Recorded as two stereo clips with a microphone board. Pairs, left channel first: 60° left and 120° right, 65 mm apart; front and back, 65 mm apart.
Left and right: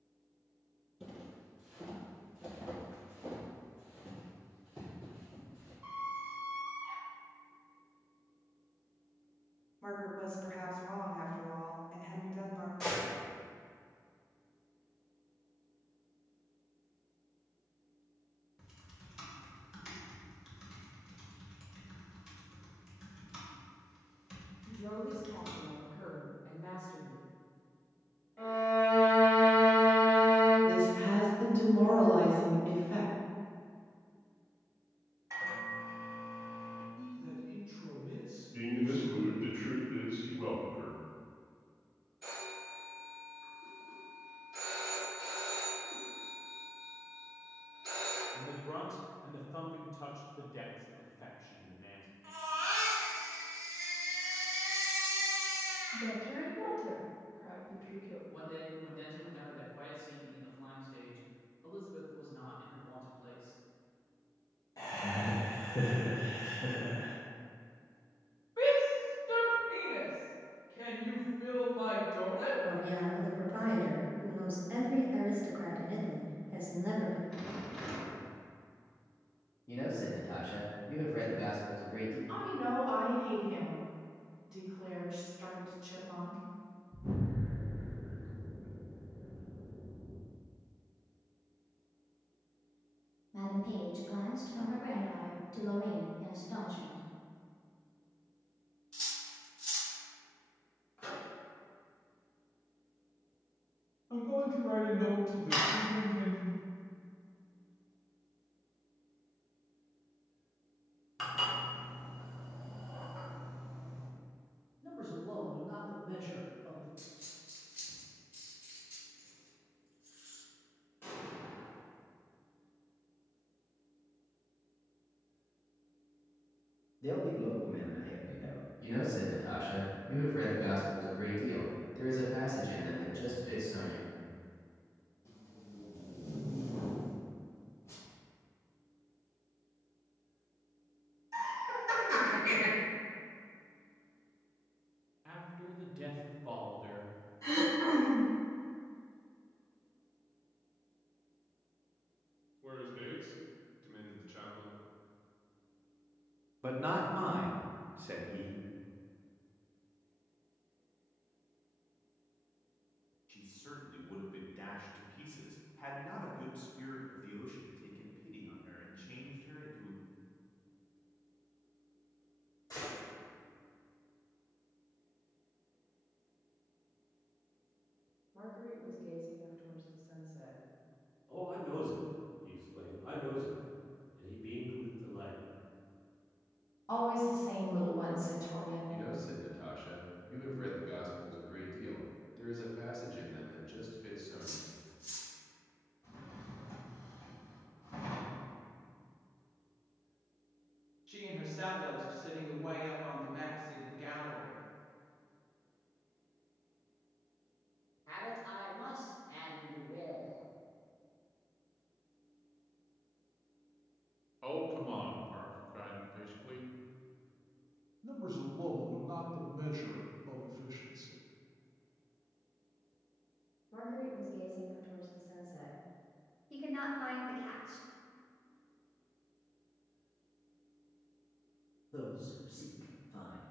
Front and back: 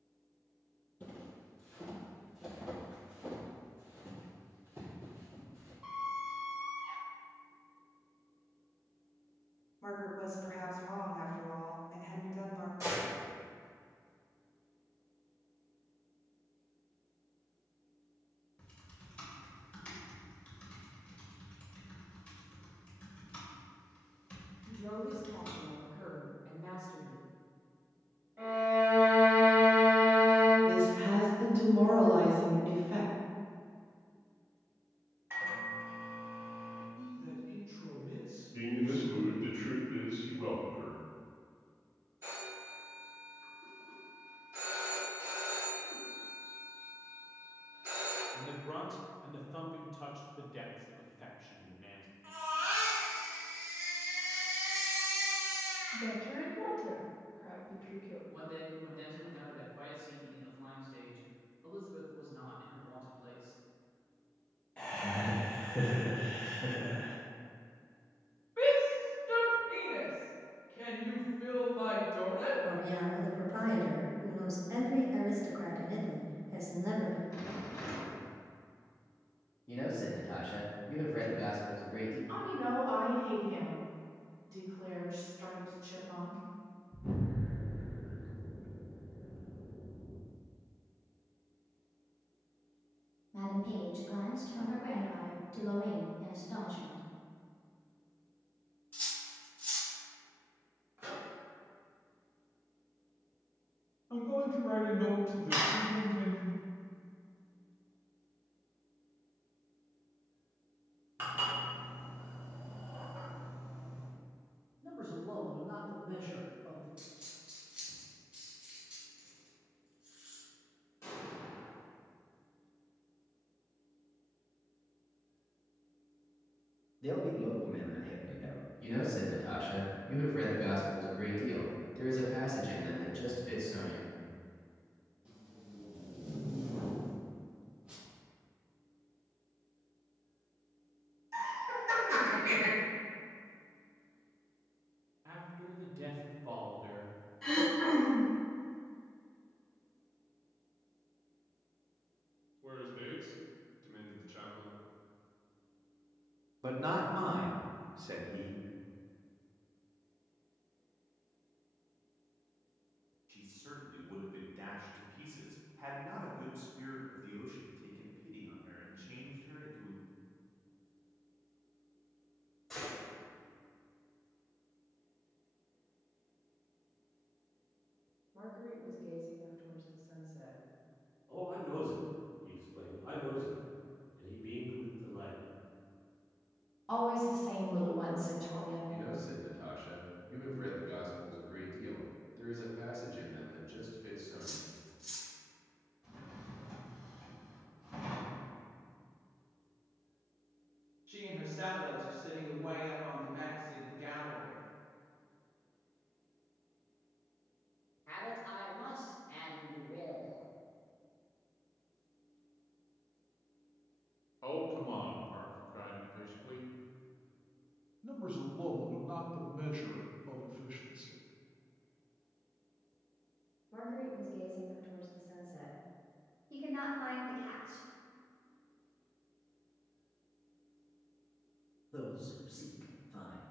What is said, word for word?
Margaret was perhaps wrong, after all, and Henry Dunbar He drove his castle on the curve and mastered it. This has a demoralizing effect. That intromits. Being in this mood, the truth is he welcomed her. And the grunt and the thumping touched the depths of affection in the man's... Better and better, cried Petruchio. One day, when Denton recounted that quiet scene in the flying stage, Elizabeth was not in her wonted place. Mister Penis! Can you fill my donut? On behalf of the proprietor, who knows every aristocrat in Italy, has never been... You know, said Natasha, you have read the Gospels a great deal. I know I hate him, declared Striped Chipmunk. Madame Page glanced from her grandmother to Lorraine in astonishment. I'm going to write a note to the superintendent. Numbers alone are not the measure of the... There'll be local men that help me out. You know, said Natasha, you have read the Gospels a great deal. There is a passage in them that just fits Sonia. After the death of Balder... Where's Biggs? Demanded the chaplain. But not mine, said he. She certainly would have been dashed to pieces had not a good spirit of the ocean taken pity on her and changed her into a... Marguerite was gazing out towards the sunset. Oh, I knows it, he exclaimed. I knows it. And he beamed with delight. Always the same little one, said Tonya. You know, said Natasha, you have read the Gospels a great deal. There is a passage in them that just fits Sonia. She and her satellites are sitting away up on the back seat of the gallery. Have it I must, and will. Oh, come on, Parker cried impatiently. Numbers alone are not the measure of efficiency. Marguerite was gazing out towards the sunset. He could not find the cat. Those who seek, find.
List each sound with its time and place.
1.0 s footsteps: 30° right, 1.8 m; by 5.7 s 175° left, 3 m
5.8 s a squeak: 125° right, 0.6 m
9.8 s a woman speaking: 10° right, 0.7 m
12.8 s a gunshot: 140° left, 1.2 m
18.6 s typing on a keyboard: 45° right, 0.8 m
24.7 s a woman speaking: 125° left, 0.8 m
28.4 s a violin: 130° left, 1.7 m
30.7 s a woman speaking: 125° left, 1.2 m
35.3 s a microwave: 135° right, 0.8 m
37.0 s a man speaking: 165° left, 1.7 m
38.5 s a man speaking: straight behind, 1.5 m
42.2 s a phone ringing: 150° left, 1.8 m
48.3 s a man speaking: 90° left, 0.8 m
52.2 s a baby crying: 145° right, 0.7 m
55.9 s a woman speaking: 25° left, 1.0 m
58.3 s a man speaking: 135° left, 1.4 m
64.8 s laughter: 65° left, 0.5 m
68.6 s a shout: 65° left, 1.3 m
72.6 s a woman speaking: 175° right, 0.8 m
77.3 s a rattle: 25° right, 0.7 m
79.7 s a man speaking: 50° left, 0.6 m
82.3 s a woman speaking: 160° left, 1.5 m
86.9 s an explosion: 120° right, 1.0 m
93.3 s a woman speaking: 40° left, 1.1 m
98.9 s cutlery clinking: straight ahead, 0.8 m
101.0 s a microwave: 130° left, 0.9 m
104.1 s a man speaking: 40° left, 1.0 m
105.5 s a camera shutter: 140° left, 0.9 m
111.2 s dishes clattering: 155° left, 0.9 m
114.8 s a man speaking: 155° left, 1.9 m
117.0 s a dropped coin: 130° right, 1.2 m
121.0 s an explosion: 20° left, 1.0 m
127.0 s a man speaking: 85° left, 0.9 m
128.8 s a man speaking: 75° left, 1.4 m
135.2 s tape being pulled: 110° left, 0.7 m
141.3 s laughter: 150° right, 1.0 m
145.2 s a man speaking: 165° left, 0.6 m
147.4 s throat clearing: 80° left, 1.0 m
152.6 s a man speaking: 175° left, 1.1 m
156.6 s a man speaking: 175° right, 0.5 m
163.3 s a man speaking: 130° left, 0.8 m
172.7 s a gunshot: 85° left, 1.3 m
178.3 s a woman speaking: 175° left, 1.2 m
181.3 s a man speaking: 155° left, 1.5 m
186.9 s a woman speaking: 85° left, 1.0 m
188.9 s a man speaking: 145° left, 0.9 m
194.4 s cutlery clinking: 70° left, 0.8 m
196.0 s a drawer: 105° left, 1.4 m
201.1 s a woman speaking: 160° left, 0.7 m
208.1 s a man speaking: 50° left, 1.1 m
214.4 s a man speaking: 25° right, 0.6 m
218.0 s a man speaking: 110° right, 0.5 m
223.7 s a woman speaking: 65° left, 1.2 m
226.5 s a woman speaking: 160° left, 2.0 m
231.9 s a man speaking: 75° left, 0.7 m